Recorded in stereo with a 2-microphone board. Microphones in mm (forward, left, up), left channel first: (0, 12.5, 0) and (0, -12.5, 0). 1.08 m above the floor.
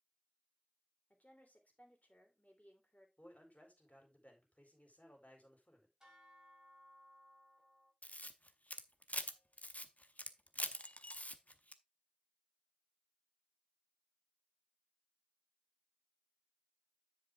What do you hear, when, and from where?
1.1 s a woman speaking: 70° left (ahead or behind), 3 m
3.2 s a man speaking: 60° left (ahead or behind), 3.5 m
6.0 s a bell: 20° right (ahead or behind), 6 m
8.0 s a camera shutter: 60° left (ahead or behind), 0.8 m
10.7 s a clink: 50° left (ahead or behind), 0.6 m